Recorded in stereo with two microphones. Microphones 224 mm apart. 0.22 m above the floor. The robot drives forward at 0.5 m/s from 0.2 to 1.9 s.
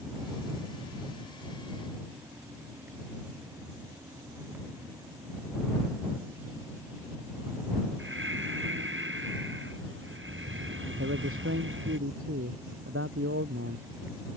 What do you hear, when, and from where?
8.0 s breathing: 55° right (ahead or behind)
11.0 s a man speaking: 65° right (ahead or behind)